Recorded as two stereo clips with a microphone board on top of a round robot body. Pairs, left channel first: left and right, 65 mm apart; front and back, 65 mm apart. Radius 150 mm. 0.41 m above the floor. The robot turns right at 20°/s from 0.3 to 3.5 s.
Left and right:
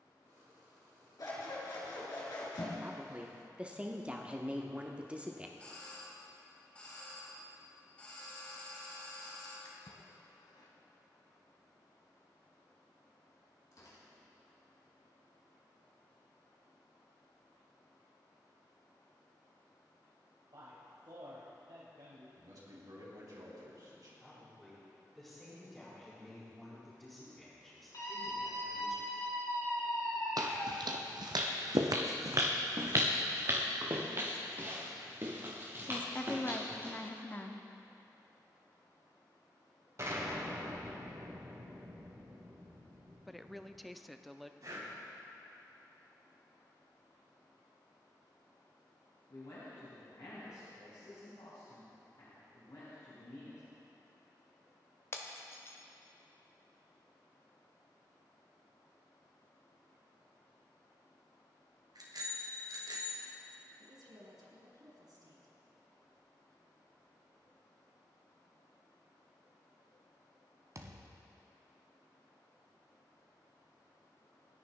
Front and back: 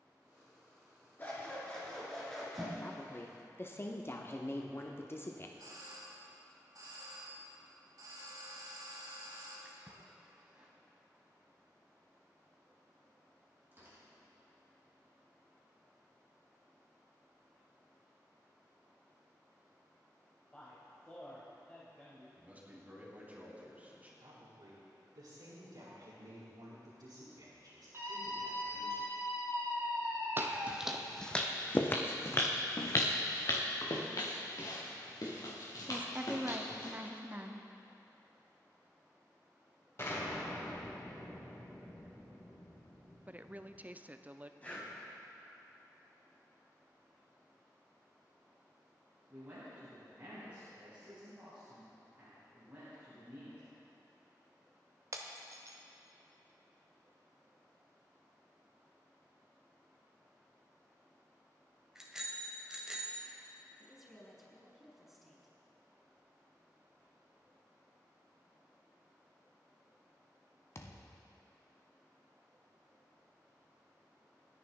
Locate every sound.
1.2 s scissors: 60° left, 3.5 m; by 2.7 s 90° left, 3.5 m
2.8 s a woman speaking: 40° right, 1.3 m; by 5.5 s 25° right, 1.3 m
5.6 s a doorbell: 160° left, 6.5 m
9.7 s a splash: 110° left, 1.6 m
13.7 s tearing paper: 120° left, 6 m
20.5 s a man speaking: 70° right, 2.5 m
22.4 s a man speaking: 115° right, 4 m
24.2 s a woman speaking: 170° left, 5 m
27.9 s a scream: 130° left, 5.5 m
30.4 s footsteps: 125° right, 1.0 m; by 36.9 s 30° right, 5.5 m
35.9 s a woman speaking: 135° left, 1.3 m
40.0 s an explosion: 50° right, 3.5 m
43.3 s a woman speaking: straight behind, 0.8 m
44.6 s breathing: 65° right, 4.5 m
49.3 s a man speaking: 115° left, 5 m
55.1 s breaking glass: 140° left, 1.3 m
62.0 s a bicycle bell: 100° right, 2 m
63.8 s a woman speaking: 90° right, 6.5 m
70.8 s a thud: 50° right, 1.2 m